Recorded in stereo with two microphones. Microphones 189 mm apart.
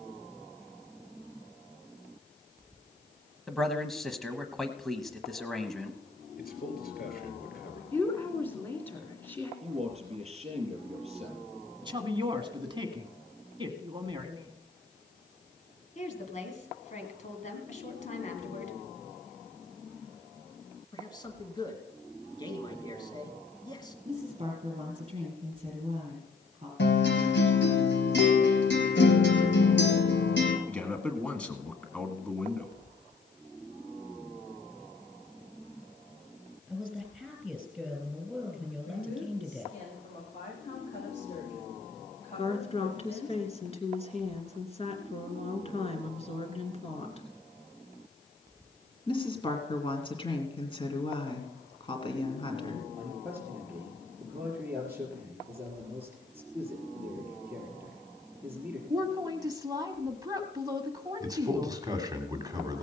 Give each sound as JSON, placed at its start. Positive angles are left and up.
{"t": 3.5, "sound": "a man speaking", "side_deg": 0, "distance_m": 1.0}
{"t": 6.4, "sound": "a man speaking", "side_deg": 55, "distance_m": 3.5}
{"t": 7.9, "sound": "a woman speaking", "side_deg": 10, "distance_m": 2.5}
{"t": 9.6, "sound": "a man speaking", "side_deg": -30, "distance_m": 4.5}
{"t": 11.8, "sound": "a woman speaking", "side_deg": -25, "distance_m": 1.3}
{"t": 15.9, "sound": "a woman speaking", "side_deg": 40, "distance_m": 2.0}
{"t": 20.9, "sound": "a man speaking", "side_deg": 25, "distance_m": 1.9}
{"t": 24.1, "sound": "a woman speaking", "side_deg": -30, "distance_m": 4.5}
{"t": 26.8, "sound": "a guitar", "side_deg": 75, "distance_m": 2.5}
{"t": 30.7, "sound": "a man speaking", "side_deg": 5, "distance_m": 1.4}
{"t": 36.7, "sound": "a man speaking", "side_deg": 0, "distance_m": 3.0}
{"t": 38.8, "sound": "a woman speaking", "side_deg": 35, "distance_m": 8.0}
{"t": 42.4, "sound": "a woman speaking", "side_deg": 35, "distance_m": 2.0}
{"t": 49.1, "sound": "a woman speaking", "side_deg": 30, "distance_m": 2.5}
{"t": 52.9, "sound": "a man speaking", "side_deg": -10, "distance_m": 4.5}
{"t": 58.9, "sound": "a woman speaking", "side_deg": -20, "distance_m": 1.3}
{"t": 61.2, "sound": "a man speaking", "side_deg": -20, "distance_m": 1.7}